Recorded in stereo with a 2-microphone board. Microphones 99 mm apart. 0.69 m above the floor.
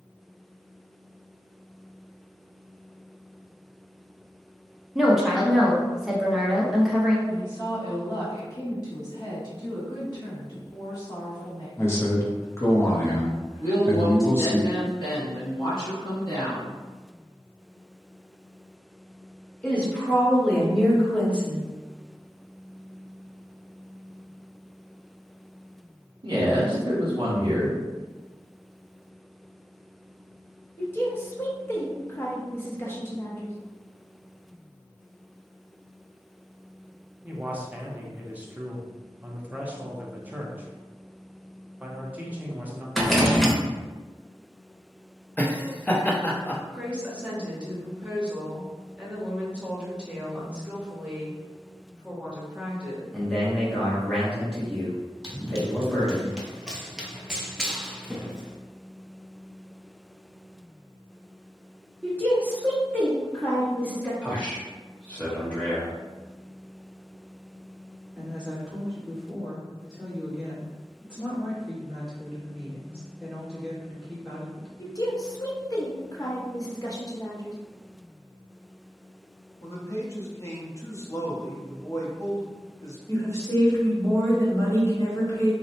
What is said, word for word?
No, child, no, said Bernardo, uncovering. When he saw ill luck, it came into his head to do a good turn to poor sorrowful man. I said, go on, Anne. We'll go to Dead Man's Bend and watch her come down. It is probably a mere coincidence. Yes, there was one here. You dear sweet thing, cried Missus Gushington Andrews. He was standing, it is true, on the threshold of the church, but her teaching was not. Grace assented to the proposal, and the woman told her tale unskillfully for want of practice. And then they got right into view. They were birds. You dear sweet thing, cried Missus Gushington. Hush, said Andrea. And as I've told you before, I'll tell you again, it's not right for you not to go to the meetings, and altogether to keep out of it. You dear sweet thing, cried Missus Gushington Andrews. When the pages came too slowly, the boy pulled his... You have saved me more than money can ever pay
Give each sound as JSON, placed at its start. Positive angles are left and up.
{"t": 5.0, "sound": "a woman speaking", "side_deg": -5, "distance_m": 0.6}
{"t": 7.3, "sound": "a woman speaking", "side_deg": 45, "distance_m": 1.7}
{"t": 11.8, "sound": "a man speaking", "side_deg": 25, "distance_m": 0.6}
{"t": 13.6, "sound": "a woman speaking", "side_deg": 35, "distance_m": 1.5}
{"t": 19.6, "sound": "a woman speaking", "side_deg": 15, "distance_m": 1.1}
{"t": 26.2, "sound": "a man speaking", "side_deg": -45, "distance_m": 1.3}
{"t": 30.8, "sound": "a woman speaking", "side_deg": 25, "distance_m": 0.6}
{"t": 37.2, "sound": "a man speaking", "side_deg": -15, "distance_m": 0.6}
{"t": 43.0, "sound": "a rattle", "side_deg": 5, "distance_m": 0.6}
{"t": 45.4, "sound": "laughter", "side_deg": 15, "distance_m": 0.6}
{"t": 46.7, "sound": "a woman speaking", "side_deg": -10, "distance_m": 0.8}
{"t": 53.1, "sound": "a man speaking", "side_deg": 5, "distance_m": 0.7}
{"t": 55.2, "sound": "running footsteps", "side_deg": -5, "distance_m": 1.4}
{"t": 62.0, "sound": "a woman speaking", "side_deg": 10, "distance_m": 0.7}
{"t": 64.2, "sound": "a man speaking", "side_deg": 15, "distance_m": 1.0}
{"t": 68.2, "sound": "a woman speaking", "side_deg": -5, "distance_m": 1.1}
{"t": 74.8, "sound": "a woman speaking", "side_deg": 35, "distance_m": 0.7}
{"t": 79.6, "sound": "a man speaking", "side_deg": 30, "distance_m": 0.7}
{"t": 83.1, "sound": "a woman speaking", "side_deg": 30, "distance_m": 1.0}